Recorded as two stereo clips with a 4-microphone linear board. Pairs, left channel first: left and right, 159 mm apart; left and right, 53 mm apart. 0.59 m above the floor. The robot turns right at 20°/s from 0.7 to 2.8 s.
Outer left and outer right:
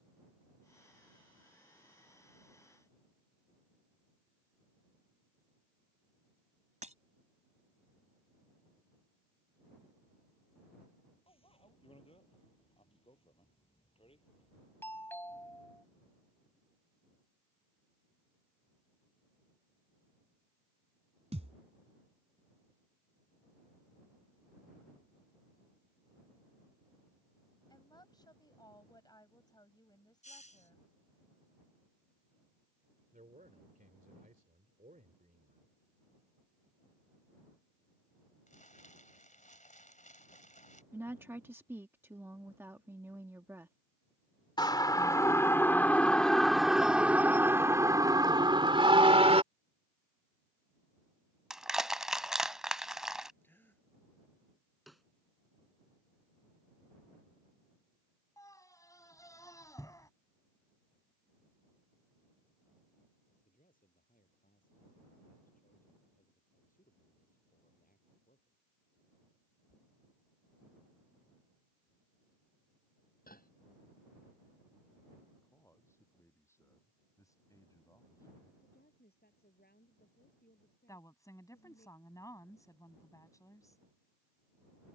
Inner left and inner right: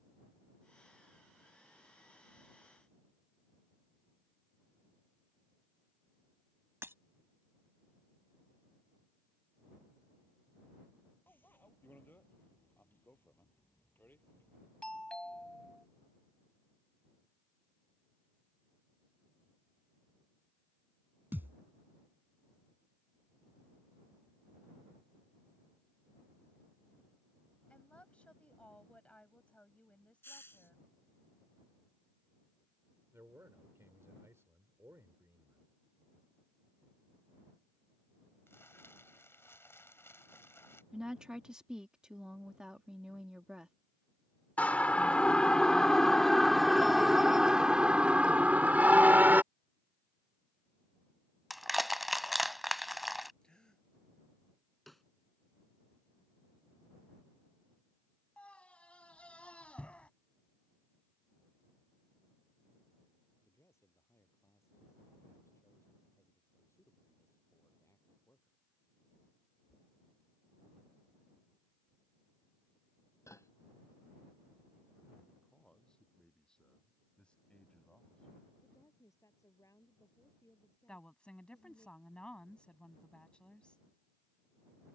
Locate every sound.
6.8 s breaking glass: 50° right (ahead or behind)
11.3 s a bicycle bell: 35° left (ahead or behind)
14.8 s a doorbell: 15° left (ahead or behind)
21.3 s a thud: 40° right (ahead or behind)
27.7 s a woman speaking: 25° left (ahead or behind)
30.2 s a hiss: 45° left (ahead or behind)
33.1 s a man speaking: 60° right (ahead or behind)
38.5 s crumpling: 50° left (ahead or behind)
40.9 s a woman speaking: 15° right (ahead or behind)
44.6 s a siren: 30° left (ahead or behind); by 49.4 s 40° right (ahead or behind)
51.5 s crushing: 5° right (ahead or behind)
53.4 s a gasp: 15° left (ahead or behind)
54.9 s a snare drum: centre (ahead or behind)
58.4 s a scream: 20° left (ahead or behind)
63.4 s a man speaking: 60° left (ahead or behind)
69.7 s knocking: 65° left (ahead or behind)
75.4 s a man speaking: 15° left (ahead or behind)
77.2 s a man speaking: 20° left (ahead or behind)
78.6 s a woman speaking: 80° left
80.9 s a woman speaking: 20° left (ahead or behind)